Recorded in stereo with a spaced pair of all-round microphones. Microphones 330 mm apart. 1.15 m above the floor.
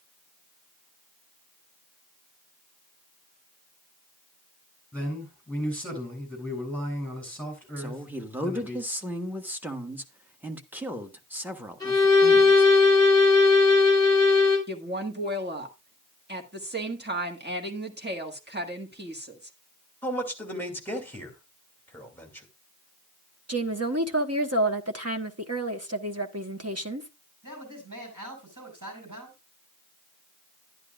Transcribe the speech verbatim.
Then we knew suddenly that we were lying on a soft earth. So he loaded his sling with stones and killed several of the things. Give one boil up, at the same time adding the tails cut in pieces. How much did the maids get here? Carol ventured. Jane was only twelve years old at the time of the earliest of these representations. Is that what this man Alf was so excited about?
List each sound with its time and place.
4.9 s a man speaking: 5° left (ahead or behind), 7.5 m
7.8 s a woman speaking: 5° right (ahead or behind), 1.3 m
11.8 s a violin: 10° left (ahead or behind), 3.5 m
14.7 s a woman speaking: 30° right (ahead or behind), 1.7 m
20.0 s a man speaking: 5° left (ahead or behind), 2.5 m
23.5 s a woman speaking: 50° right (ahead or behind), 1.1 m
27.4 s a man speaking: 80° right, 5 m